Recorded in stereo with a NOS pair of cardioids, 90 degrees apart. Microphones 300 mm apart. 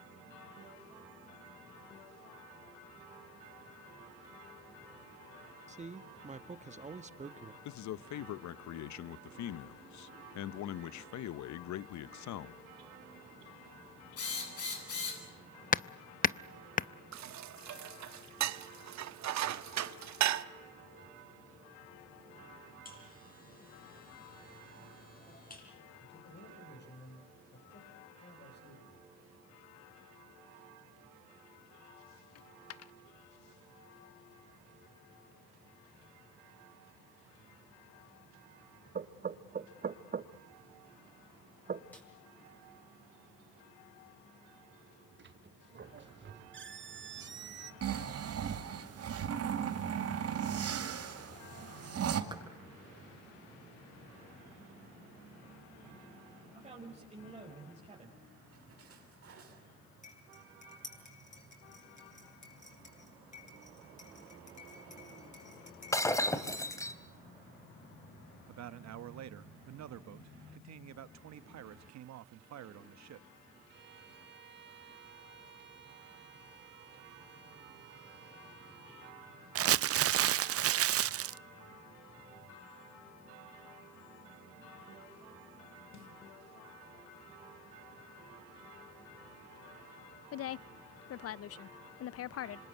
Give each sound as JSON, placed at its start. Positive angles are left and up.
{"t": 5.7, "sound": "a man speaking", "azimuth_deg": -25, "distance_m": 1.4}
{"t": 7.7, "sound": "a man speaking", "azimuth_deg": 70, "distance_m": 0.8}
{"t": 14.2, "sound": "a drill", "azimuth_deg": 50, "distance_m": 9.0}
{"t": 15.7, "sound": "hammering", "azimuth_deg": 30, "distance_m": 0.6}
{"t": 17.1, "sound": "dishes clattering", "azimuth_deg": -65, "distance_m": 1.2}
{"t": 22.9, "sound": "a buzzer", "azimuth_deg": 30, "distance_m": 9.0}
{"t": 26.0, "sound": "a man speaking", "azimuth_deg": 35, "distance_m": 6.5}
{"t": 32.4, "sound": "a dropped coin", "azimuth_deg": 60, "distance_m": 0.7}
{"t": 39.0, "sound": "knocking", "azimuth_deg": -30, "distance_m": 1.3}
{"t": 41.9, "sound": "a snare drum", "azimuth_deg": 5, "distance_m": 8.5}
{"t": 45.2, "sound": "a squeak", "azimuth_deg": -40, "distance_m": 2.5}
{"t": 47.8, "sound": "snoring", "azimuth_deg": -55, "distance_m": 2.5}
{"t": 52.3, "sound": "a clap", "azimuth_deg": -15, "distance_m": 8.0}
{"t": 56.5, "sound": "a man speaking", "azimuth_deg": -20, "distance_m": 6.0}
{"t": 58.5, "sound": "a splash", "azimuth_deg": -50, "distance_m": 7.0}
{"t": 60.0, "sound": "cutlery clinking", "azimuth_deg": 25, "distance_m": 9.5}
{"t": 65.9, "sound": "breaking glass", "azimuth_deg": 10, "distance_m": 2.5}
{"t": 68.5, "sound": "a man speaking", "azimuth_deg": -65, "distance_m": 1.3}
{"t": 73.7, "sound": "a violin", "azimuth_deg": -35, "distance_m": 3.0}
{"t": 79.5, "sound": "crumpling", "azimuth_deg": -50, "distance_m": 0.6}
{"t": 85.9, "sound": "a snare drum", "azimuth_deg": 60, "distance_m": 4.0}
{"t": 90.3, "sound": "a woman speaking", "azimuth_deg": 55, "distance_m": 0.5}